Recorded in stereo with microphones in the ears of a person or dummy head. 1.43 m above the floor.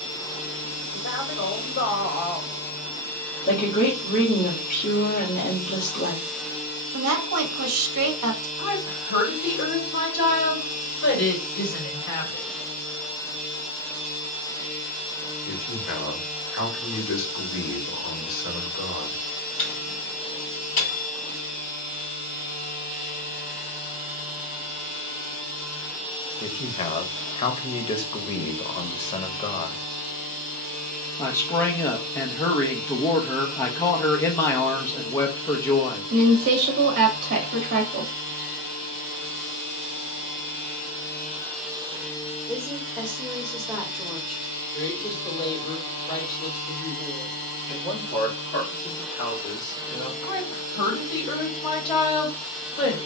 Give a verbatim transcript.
Like a great reading of pure and endless life. From that point, push straight up. I've heard of the Earth, my child, but it isn't inhabited. If you have, how can you disbelieve on the Son of God? If you have, how can you disbelieve on the Son of God? I sprang up, and hurrying toward her, I caught her in my arms and wept for joy. An insatiable appetite for trifles. Is it as serious as that, George? Great is the labor, priceless the reward. In one part, carcasses of houses, and of... I've heard of the Earth, my child, but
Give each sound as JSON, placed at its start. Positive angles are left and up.
{"t": 0.9, "sound": "a man speaking", "side_deg": 60, "distance_m": 1.8}
{"t": 3.5, "sound": "a woman speaking", "side_deg": 45, "distance_m": 1.3}
{"t": 6.9, "sound": "a woman speaking", "side_deg": -80, "distance_m": 0.8}
{"t": 8.6, "sound": "a woman speaking", "side_deg": 65, "distance_m": 1.9}
{"t": 15.4, "sound": "a man speaking", "side_deg": 65, "distance_m": 1.6}
{"t": 19.6, "sound": "a microwave", "side_deg": 50, "distance_m": 1.8}
{"t": 26.4, "sound": "a man speaking", "side_deg": 30, "distance_m": 0.6}
{"t": 31.2, "sound": "a man speaking", "side_deg": 15, "distance_m": 0.7}
{"t": 36.1, "sound": "a woman speaking", "side_deg": -60, "distance_m": 1.2}
{"t": 42.5, "sound": "a woman speaking", "side_deg": 0, "distance_m": 1.0}
{"t": 44.7, "sound": "a woman speaking", "side_deg": 25, "distance_m": 1.2}
{"t": 47.7, "sound": "a man speaking", "side_deg": 40, "distance_m": 1.4}
{"t": 50.2, "sound": "a woman speaking", "side_deg": 30, "distance_m": 1.6}